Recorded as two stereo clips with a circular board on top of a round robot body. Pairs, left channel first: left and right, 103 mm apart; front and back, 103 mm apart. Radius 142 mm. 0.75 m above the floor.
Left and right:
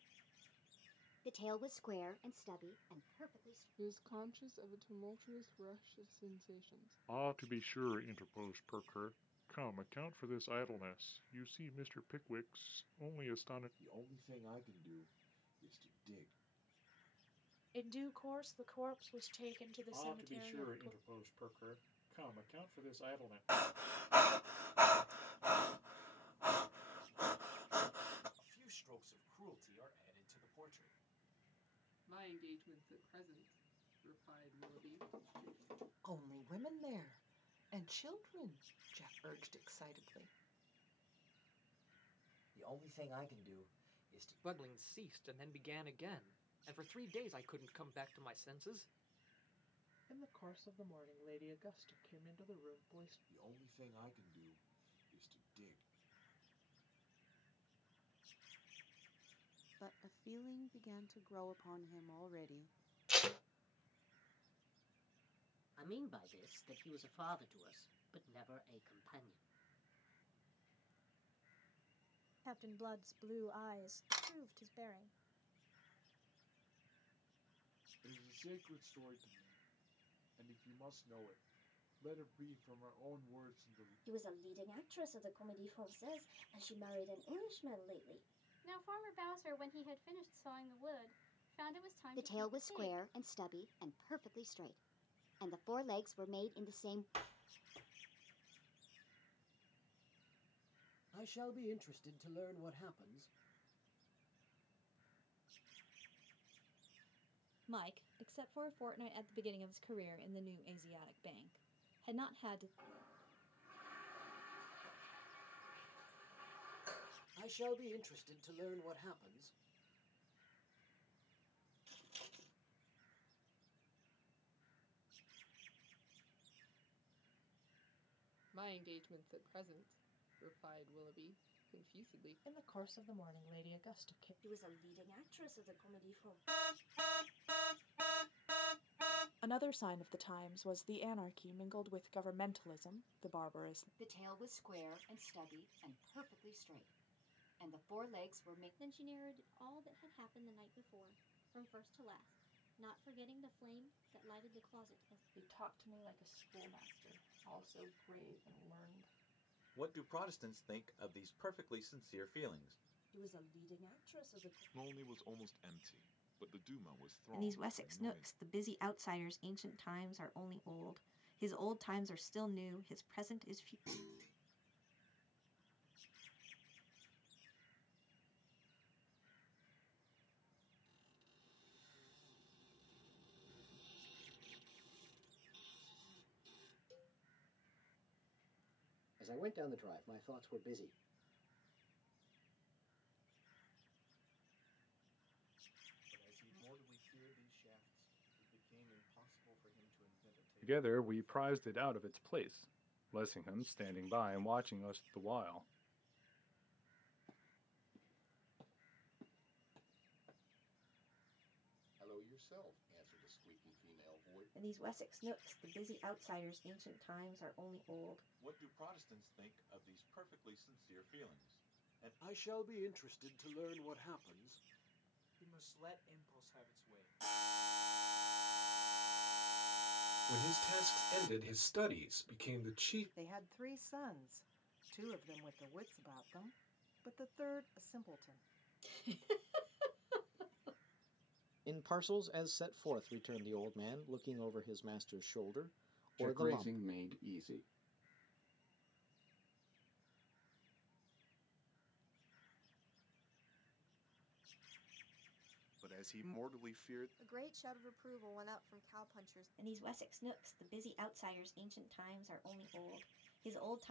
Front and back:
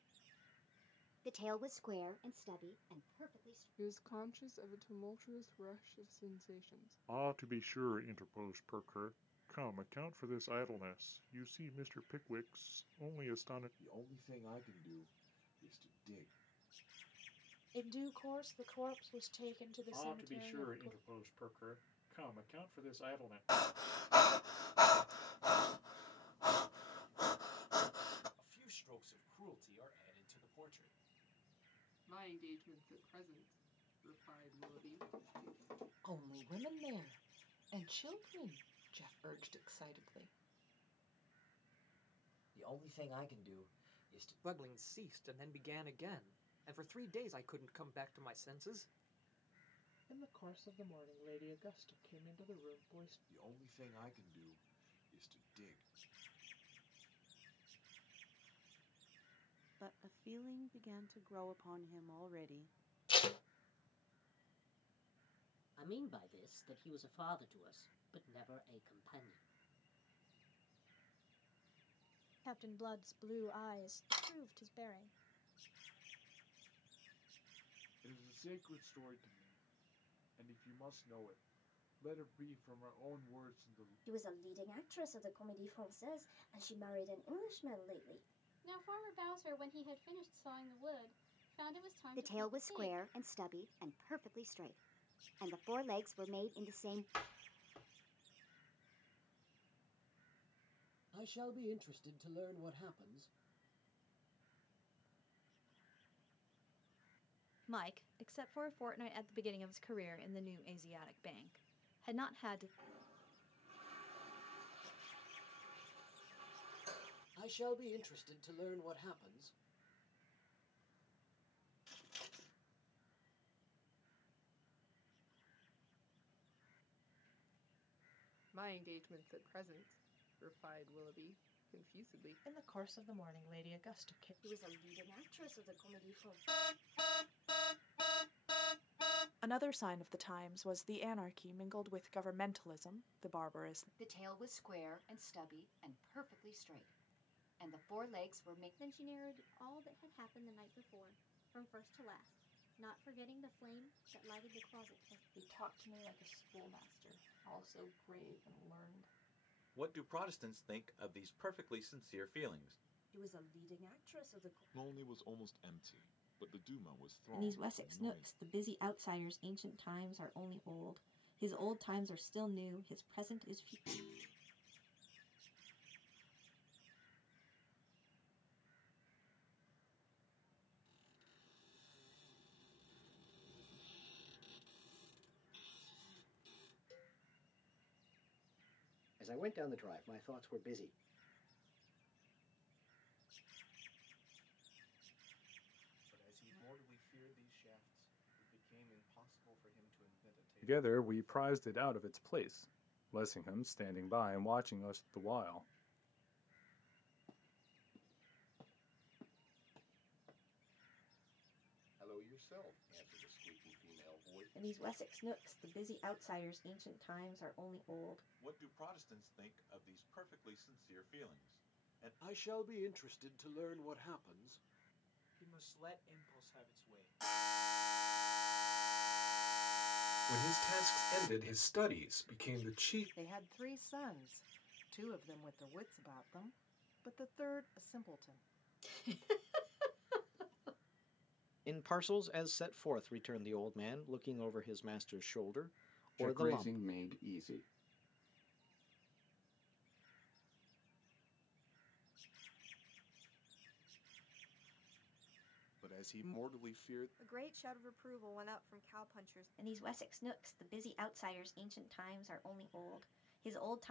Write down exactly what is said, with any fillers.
The tail was square and stubby and perfectly straight. He was conscious of a tumultuous rush of sensations. "Ah, to be sure," interposed Perker. "Come, account for this idleness. You see Mister Pickwick's only astonished—" "The only thing I can do is to dig." In due course the corpse was taken to the ah, cemetery. "Ah, to be sure," interposed Perker. "Come, account for this idleness." A few strokes of cruelty are added to the portrait. "My engagement's at present," replied Willoughby. "Only women there, and children," Jeff urged excitedly. "The only thing I can do is to—" Buggling ceased and then began again, and for three days I couldn't come back to my senses. In the course of the morning Lady Augusta came into the room voiced, "The only thing I can do is to dig." But a feeling began to grow upon him already. "I mean by this that he was a father to us, but never a companion." Captain Blood's blue eyes approved his bearing. "It is a sacred story to me, and if you must know it, let it be from her own words in the—" "She was a leading actress of the Comédie Française, and she married an Englishman lately." Now Farmer Bowser, when he had finished sawing the wood, found it was time to— The tail was square and stubby and perfectly straight, and the four legs were made in the same— "I shall be interested to learn what happens." Mike, except for a fortnight at the beginning of his career in the New Asiatic Bank, had not had to... "I shall be interested to learn what happens." "My engagement's at present," replied Willoughby, confusedly. In the course of the morning Lady Augusta came... He was a leading actress of the Comédie Française. Another sign of the times was the anarchy mingled with governmentalism, the barbarism. The tail was square and stubby and perfectly straight, and the four legs were made... Then she narrated all that had happened the night before, from first to last, not forgetting the flame that lighted the closet. As he talked to me like a schoolmaster, also grave and learned. What do Protestants think of these perfectly sincere feelings? She was a leading actress of the... Smolny was almost empty, but the Duma was thronged. In these Wessex nooks, the busy outsider's ancient times are only old. His old times are still new, his present is future. As I went down the drive, my thoughts were busy. But as he mortally feared these shafts, it became impossible for him to invent a tale. Together we prized it out of its place, Lessingham standing by and watching us the while. "Hello yourself," answered a squeaky female voice. In these Wessex nooks, the busy outsider's ancient times are only old. What do Protestants think of these perfectly sincere feelings? And I shall be interested to learn what happens. You must let impulse have its way." When his tasks ended, his studies became the chief. They had three sons, two of them with their wits about them, but the third a simpleton. "In parcels as set forth," returned the old man, looking over his master's shoulder, "or check the raising lump. Made easy." But as he mortally feared... A great shout of approval went up from cowpunchers. In these Wessex nooks, the busy outsider's ancient times are only old. His old times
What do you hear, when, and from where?
1.2 s a woman speaking: 90° left, 0.7 m; by 3.7 s 150° right, 1.4 m
3.8 s a woman speaking: 55° right, 0.6 m
7.1 s a man speaking: 150° left, 0.5 m
13.8 s a man speaking: 45° right, 1.1 m
17.7 s a woman speaking: straight ahead, 1.2 m
19.9 s a man speaking: 80° right, 1.8 m
23.5 s breathing: 30° right, 1.0 m
28.4 s a man speaking: 30° right, 1.9 m
32.1 s a woman speaking: 75° right, 2.5 m
34.6 s running footsteps: 45° right, 1.8 m; by 35.9 s 70° right, 1.6 m
36.0 s a woman speaking: 145° right, 1.2 m
42.5 s a man speaking: 25° right, 1.9 m
44.4 s a man speaking: 155° right, 1.0 m
50.1 s a woman speaking: 15° right, 1.6 m
53.3 s a man speaking: 95° right, 1.5 m
59.8 s a woman speaking: 125° left, 0.5 m
63.1 s tape being pulled: 5° right, 0.9 m
65.8 s a man speaking: 10° right, 1.6 m
72.5 s a woman speaking: 40° right, 0.6 m
74.1 s a camera shutter: 145° right, 1.2 m
78.0 s a man speaking: 55° right, 1.2 m
84.1 s a woman speaking: 60° right, 2 m
88.6 s a woman speaking: 155° right, 1.5 m
92.2 s a woman speaking: 120° left, 0.6 m
97.1 s a door slam: 80° right, 1.8 m
101.1 s a man speaking: 155° left, 0.8 m
107.7 s a woman speaking: 80° right, 0.7 m
112.8 s a toilet flushing: 165° right, 0.8 m
117.4 s a man speaking: 35° right, 1.8 m
121.9 s scissors: 90° right, 1.4 m
128.5 s a woman speaking: 115° right, 0.7 m
132.4 s a woman speaking: 95° left, 1.2 m
134.4 s a woman speaking: 80° right, 2 m
136.5 s an alarm: 20° right, 1.3 m
139.4 s a woman speaking: 95° left, 0.5 m
144.0 s a woman speaking: 80° right, 2 m
148.8 s a woman speaking: 60° right, 1.5 m
155.3 s a woman speaking: 45° right, 1.9 m
159.8 s a man speaking: 110° left, 0.9 m
163.1 s a woman speaking: 100° left, 1.1 m
164.7 s a man speaking: 10° right, 0.5 m
167.3 s a woman speaking: straight behind, 1.1 m
173.9 s a clunk: 25° right, 0.9 m
180.8 s a squeak: 45° right, 1.6 m
186.9 s a cowbell: 70° right, 2.5 m
189.2 s a man speaking: 80° right, 1.4 m
196.1 s a man speaking: 80° right, 2 m
200.6 s a man speaking: 25° right, 0.5 m
207.3 s footsteps: 130° right, 0.8 m; by 210.4 s 55° right, 2 m
212.0 s a man speaking: 110° right, 1.7 m
214.6 s a woman speaking: 45° right, 1.2 m
218.4 s a man speaking: 55° right, 2 m
222.2 s a man speaking: 45° left, 0.9 m
225.4 s a man speaking: 40° right, 2 m
227.2 s a buzzer: 90° right, 1.1 m
230.3 s a man speaking: 70° right, 2 m
233.2 s a woman speaking: 50° right, 1.0 m
238.8 s a giggle: 85° right, 1.7 m
241.7 s a man speaking: 75° right, 0.6 m
246.2 s a man speaking: 60° right, 0.9 m
255.8 s a man speaking: 10° right, 0.6 m
257.2 s a woman speaking: 120° right, 0.7 m
259.6 s a woman speaking: 80° right, 1.4 m